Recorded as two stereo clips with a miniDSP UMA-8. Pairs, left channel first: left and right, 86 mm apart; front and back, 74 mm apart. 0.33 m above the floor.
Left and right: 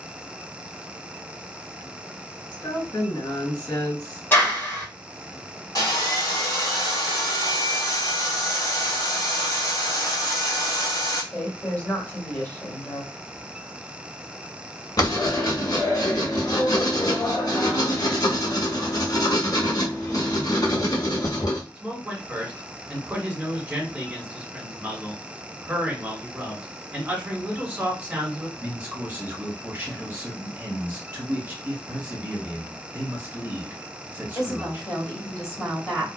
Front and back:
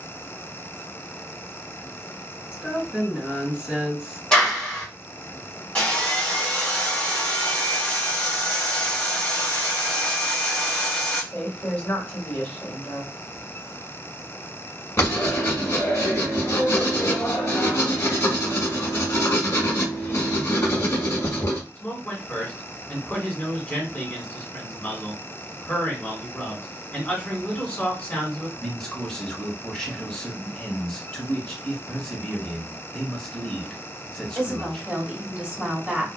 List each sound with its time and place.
2.5 s a woman speaking: 100° left, 2 m
4.3 s a clap: 60° left, 1.3 m
5.8 s sawing: 70° left, 1.4 m
11.3 s a woman speaking: 40° left, 1.7 m
15.0 s writing: 50° left, 1.3 m
21.8 s a man speaking: 45° right, 1.4 m
28.6 s a man speaking: 65° right, 1.2 m
34.4 s a woman speaking: 115° left, 1.5 m